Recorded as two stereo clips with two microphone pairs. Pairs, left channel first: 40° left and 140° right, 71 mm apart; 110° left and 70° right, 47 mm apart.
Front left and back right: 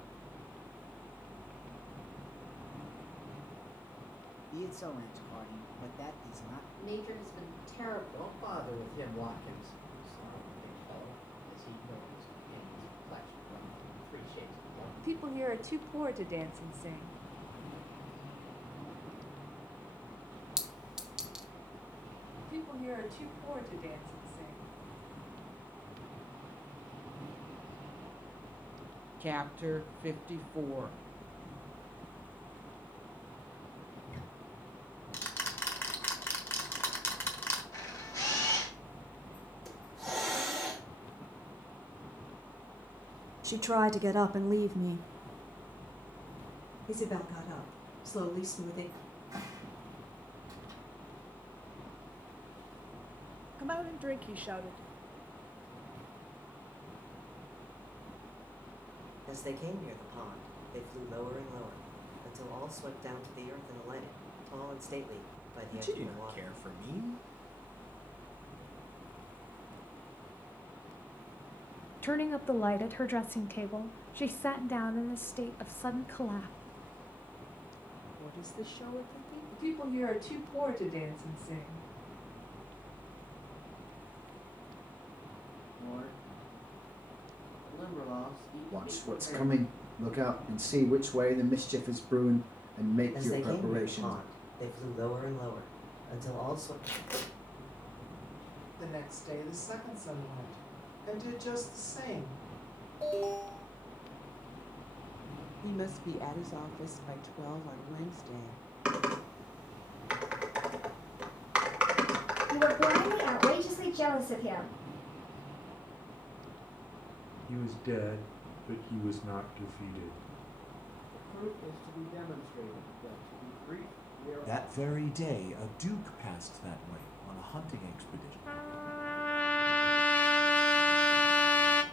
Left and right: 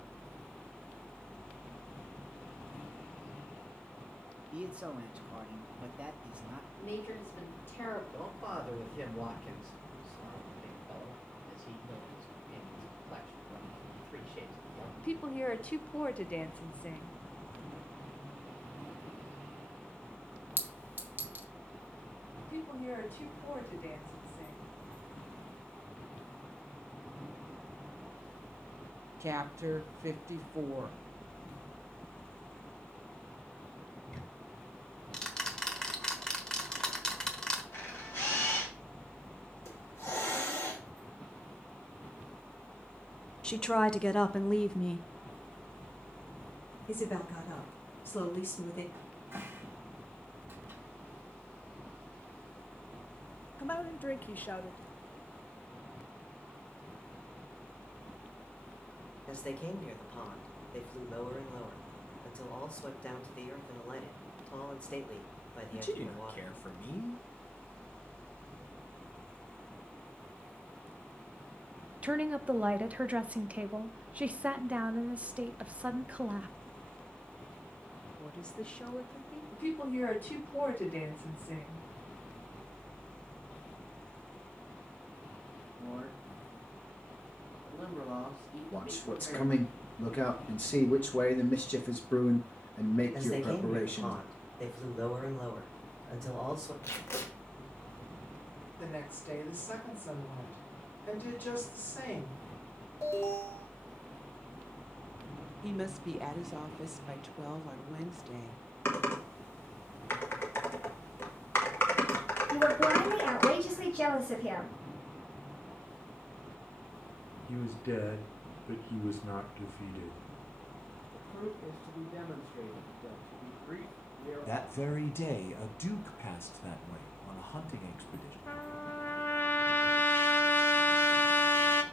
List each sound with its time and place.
4.5 s a man speaking: 5° right, 1.0 m
6.8 s a woman speaking: 70° left, 4 m
8.1 s a man speaking: 40° left, 4 m
15.0 s a woman speaking: 175° left, 0.7 m
20.6 s a clink: 60° right, 0.8 m
22.4 s a woman speaking: 135° left, 3 m
29.2 s a woman speaking: 75° right, 0.8 m
34.1 s ticking: 45° left, 1.2 m
37.7 s a camera shutter: 75° left, 3 m
39.6 s a hiss: 130° left, 2.5 m
43.4 s a woman speaking: straight behind, 0.7 m
46.9 s a woman speaking: 70° left, 2 m
48.9 s a cupboard door: 105° right, 1.3 m
53.6 s a woman speaking: 155° left, 0.5 m
59.3 s a man speaking: 175° left, 1.6 m
65.7 s a man speaking: 160° left, 1.0 m
72.0 s a woman speaking: 10° right, 0.7 m
78.2 s a woman speaking: 40° left, 0.9 m
79.5 s a woman speaking: 60° left, 3.5 m
85.8 s a man speaking: 40° left, 2 m
88.7 s a man speaking: 165° left, 1.1 m
93.1 s a man speaking: 35° left, 4 m
96.8 s tape being pulled: 95° left, 1.1 m
98.8 s a woman speaking: 65° left, 4.5 m
103.0 s an alarm: 110° left, 2.5 m
105.6 s a woman speaking: 15° left, 0.7 m
108.8 s typing on a keyboard: 150° left, 1.4 m
112.5 s a woman speaking: 45° left, 2 m
117.5 s a man speaking: 85° left, 2.0 m
121.1 s a man speaking: 60° left, 1.9 m
124.5 s a man speaking: 90° left, 0.8 m
128.5 s a trumpet: 100° left, 0.7 m